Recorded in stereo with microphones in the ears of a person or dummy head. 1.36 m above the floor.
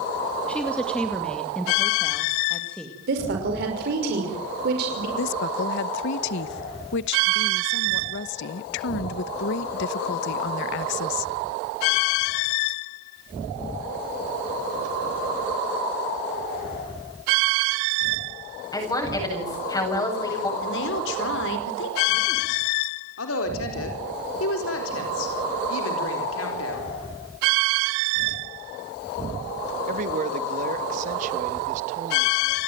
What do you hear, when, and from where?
0.5 s a woman speaking: 5° left (ahead or behind), 2 m
3.1 s a woman speaking: 60° right (ahead or behind), 5.5 m
5.2 s a woman speaking: 70° left (ahead or behind), 1.1 m
18.7 s a woman speaking: 25° left (ahead or behind), 8.5 m
20.6 s a woman speaking: 75° left (ahead or behind), 4.5 m
23.2 s a woman speaking: 90° left, 4.5 m
29.9 s a man speaking: 45° right (ahead or behind), 3 m